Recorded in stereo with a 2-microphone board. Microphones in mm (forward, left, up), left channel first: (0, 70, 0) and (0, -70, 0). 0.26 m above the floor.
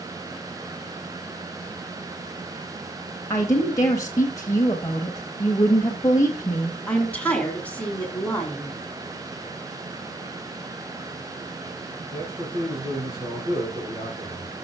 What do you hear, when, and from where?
3.3 s a woman speaking: 25° left (ahead or behind), 1.1 m
6.9 s a woman speaking: 10° left (ahead or behind), 2 m
12.1 s a man speaking: 35° right (ahead or behind), 5 m